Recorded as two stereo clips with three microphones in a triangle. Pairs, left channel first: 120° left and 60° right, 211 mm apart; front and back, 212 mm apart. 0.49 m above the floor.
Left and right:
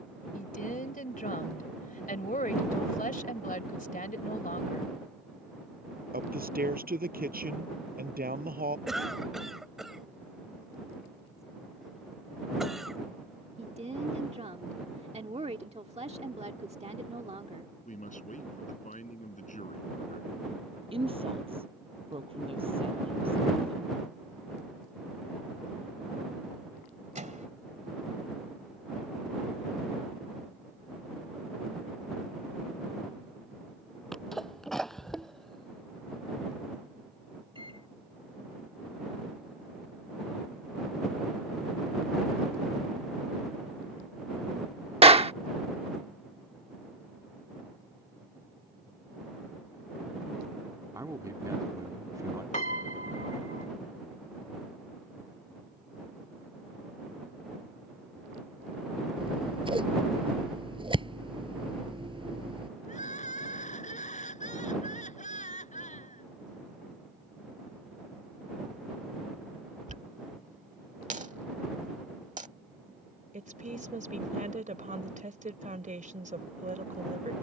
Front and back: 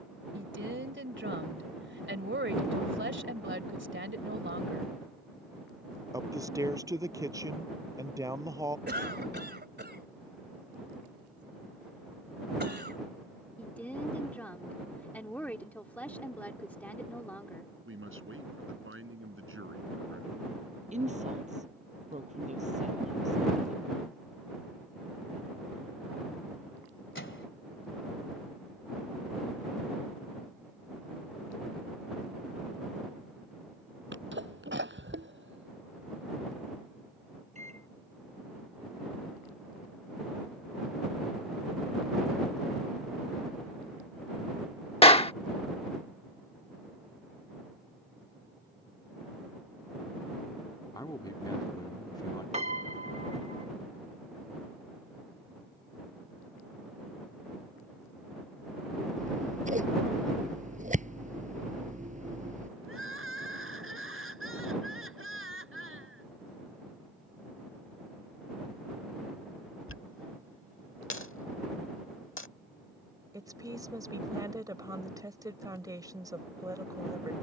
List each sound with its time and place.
0.3 s a woman speaking: 165° left
6.1 s a man speaking: 105° right
8.9 s a cough: 150° right
13.6 s a woman speaking: 75° right
17.9 s a man speaking: 175° left
20.9 s a woman speaking: 125° right
27.1 s a microwave: 10° right
34.1 s a sneeze: 150° right
37.5 s a microwave: 125° right
45.0 s a clap: 30° right
51.0 s a man speaking: 20° right
52.5 s a piano: 145° left
59.2 s scissors: 125° right
62.9 s crying: 175° left
69.9 s a dropped coin: 10° right
73.3 s a woman speaking: 110° right